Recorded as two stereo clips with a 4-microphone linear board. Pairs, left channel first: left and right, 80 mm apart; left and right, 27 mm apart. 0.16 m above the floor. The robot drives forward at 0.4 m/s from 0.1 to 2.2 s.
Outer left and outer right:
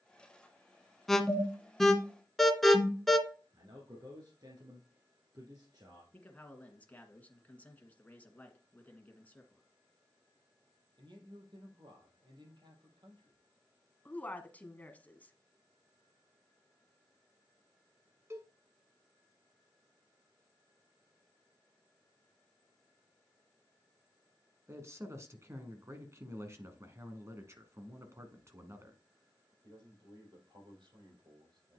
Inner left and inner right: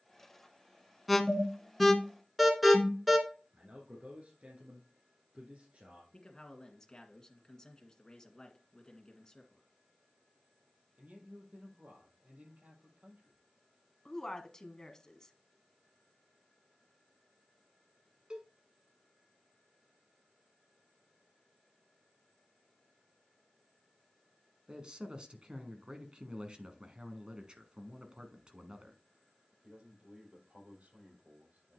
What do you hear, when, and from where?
1.1 s an alarm: 5° left (ahead or behind), 0.9 m
3.5 s a man speaking: 60° right (ahead or behind), 2 m
6.1 s a man speaking: 20° left (ahead or behind), 1.9 m
11.0 s a man speaking: 75° right (ahead or behind), 4 m
14.1 s a woman speaking: 20° left (ahead or behind), 1.1 m
18.3 s a cowbell: 35° right (ahead or behind), 0.9 m
24.7 s a man speaking: 35° right (ahead or behind), 1.3 m
29.6 s a man speaking: 70° right (ahead or behind), 5.5 m